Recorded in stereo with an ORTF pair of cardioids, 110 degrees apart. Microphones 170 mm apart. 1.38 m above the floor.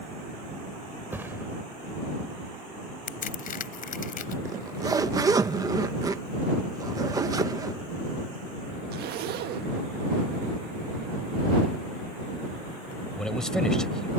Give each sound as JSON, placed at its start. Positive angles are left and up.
{"t": 1.1, "sound": "a thud", "azimuth_deg": -10}
{"t": 3.1, "sound": "a crack", "azimuth_deg": 55}
{"t": 4.5, "sound": "a zipper", "azimuth_deg": -20}
{"t": 8.9, "sound": "a zipper", "azimuth_deg": -70}
{"t": 13.2, "sound": "a man speaking", "azimuth_deg": 5}